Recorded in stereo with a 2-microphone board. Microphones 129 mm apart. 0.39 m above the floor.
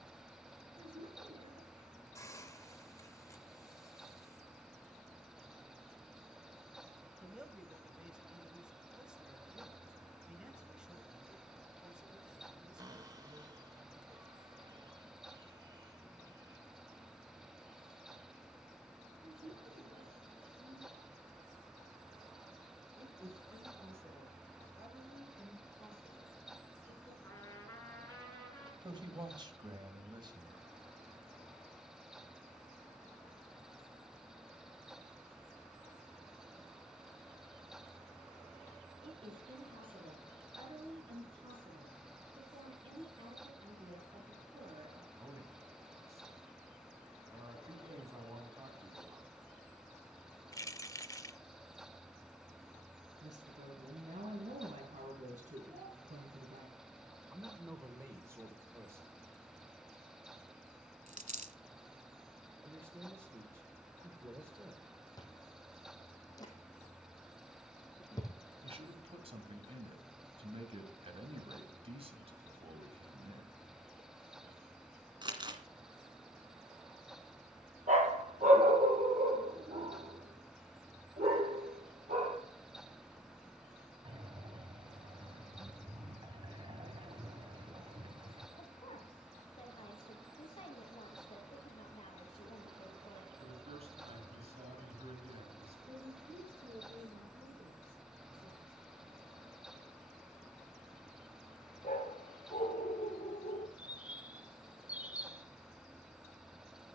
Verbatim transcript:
Familiar with the ways we use personal emails, finance professionals consider creating this way. It is responsible, orderly, and considerate. Don't you watch, Graham, and listen. It is impossible, utterly impossible, to form any adequate idea of the horror of Tony, I said. There are two things I want to talk to you about. mister Gilligan, now I know my power goes to Tony back. I'm not an overlaid sort of person. Understand the speech and flow is good. You should have put something in it to make it, at any rate, decent before we came in. Of course, said Hyacinth, deciding at once that it did not matter if she indicated where. For the first time, I saw into a maze. Then please to obey my orders, said mister Potter.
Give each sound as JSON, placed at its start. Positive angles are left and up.
{"t": 0.8, "sound": "a woman speaking", "side_deg": -45, "distance_m": 5.0}
{"t": 2.1, "sound": "a hiss", "side_deg": 25, "distance_m": 1.6}
{"t": 7.2, "sound": "a man speaking", "side_deg": -5, "distance_m": 1.7}
{"t": 12.8, "sound": "a cupboard door", "side_deg": -30, "distance_m": 1.5}
{"t": 19.2, "sound": "a woman speaking", "side_deg": -60, "distance_m": 8.5}
{"t": 23.0, "sound": "a woman speaking", "side_deg": -20, "distance_m": 5.5}
{"t": 27.2, "sound": "a trumpet", "side_deg": 15, "distance_m": 5.0}
{"t": 28.8, "sound": "a man speaking", "side_deg": -35, "distance_m": 2.0}
{"t": 39.0, "sound": "a woman speaking", "side_deg": -40, "distance_m": 6.5}
{"t": 45.1, "sound": "a man speaking", "side_deg": -25, "distance_m": 2.5}
{"t": 50.5, "sound": "keys jangling", "side_deg": 25, "distance_m": 0.6}
{"t": 53.2, "sound": "a woman speaking", "side_deg": -70, "distance_m": 4.5}
{"t": 55.7, "sound": "a child speaking", "side_deg": -40, "distance_m": 6.5}
{"t": 57.3, "sound": "a man speaking", "side_deg": -20, "distance_m": 1.5}
{"t": 61.1, "sound": "a dropped coin", "side_deg": -70, "distance_m": 0.8}
{"t": 62.6, "sound": "a man speaking", "side_deg": -20, "distance_m": 1.4}
{"t": 65.2, "sound": "chewing", "side_deg": 30, "distance_m": 2.5}
{"t": 68.6, "sound": "a man speaking", "side_deg": -50, "distance_m": 2.5}
{"t": 75.2, "sound": "crumpling", "side_deg": -35, "distance_m": 2.0}
{"t": 77.9, "sound": "a dog barking", "side_deg": -70, "distance_m": 3.0}
{"t": 84.0, "sound": "breathing", "side_deg": -40, "distance_m": 1.8}
{"t": 88.6, "sound": "a woman speaking", "side_deg": 45, "distance_m": 2.5}
{"t": 93.4, "sound": "a man speaking", "side_deg": -55, "distance_m": 5.5}
{"t": 95.9, "sound": "a woman speaking", "side_deg": -50, "distance_m": 9.5}
{"t": 101.8, "sound": "a dog barking", "side_deg": 90, "distance_m": 3.0}
{"t": 103.8, "sound": "a bird", "side_deg": -10, "distance_m": 1.3}